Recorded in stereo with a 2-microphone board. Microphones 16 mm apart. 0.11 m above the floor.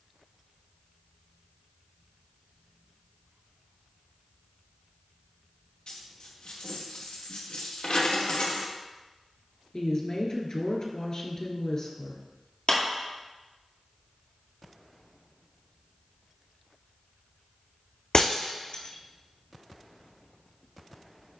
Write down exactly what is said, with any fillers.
He is Major George Washington Lisler.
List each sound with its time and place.
5.9 s a dropped coin: 60° left (ahead or behind), 2 m
9.7 s a woman speaking: 40° left (ahead or behind), 1.4 m
12.7 s a clap: 55° left (ahead or behind), 2 m
18.1 s breaking glass: 45° left (ahead or behind), 0.6 m